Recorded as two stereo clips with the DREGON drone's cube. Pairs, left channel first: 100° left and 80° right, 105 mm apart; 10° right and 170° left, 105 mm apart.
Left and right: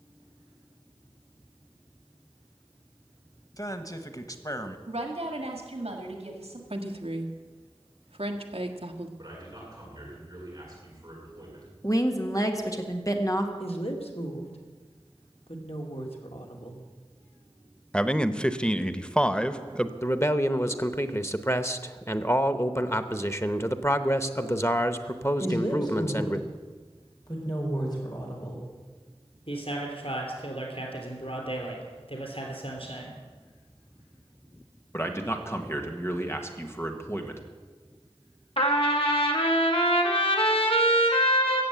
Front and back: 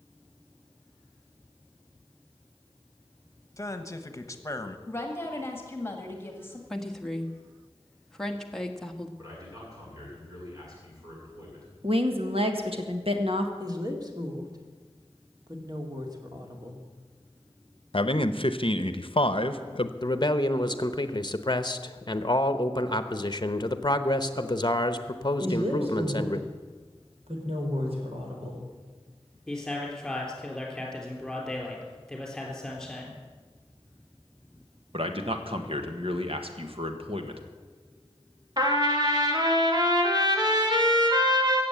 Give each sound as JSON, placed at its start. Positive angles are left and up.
{"t": 3.6, "sound": "a man speaking", "azimuth_deg": 45, "distance_m": 1.2}
{"t": 4.9, "sound": "a woman speaking", "azimuth_deg": -80, "distance_m": 2.0}
{"t": 6.7, "sound": "a woman speaking", "azimuth_deg": -95, "distance_m": 1.5}
{"t": 9.2, "sound": "a man speaking", "azimuth_deg": -135, "distance_m": 9.0}
{"t": 11.8, "sound": "a woman speaking", "azimuth_deg": 150, "distance_m": 1.6}
{"t": 13.6, "sound": "a woman speaking", "azimuth_deg": 115, "distance_m": 2.5}
{"t": 17.9, "sound": "a man speaking", "azimuth_deg": 20, "distance_m": 0.7}
{"t": 20.0, "sound": "a man speaking", "azimuth_deg": 35, "distance_m": 0.8}
{"t": 25.4, "sound": "a woman speaking", "azimuth_deg": 150, "distance_m": 4.5}
{"t": 29.5, "sound": "a man speaking", "azimuth_deg": 75, "distance_m": 3.5}
{"t": 34.9, "sound": "a man speaking", "azimuth_deg": 160, "distance_m": 1.5}
{"t": 38.6, "sound": "a trumpet", "azimuth_deg": 120, "distance_m": 1.8}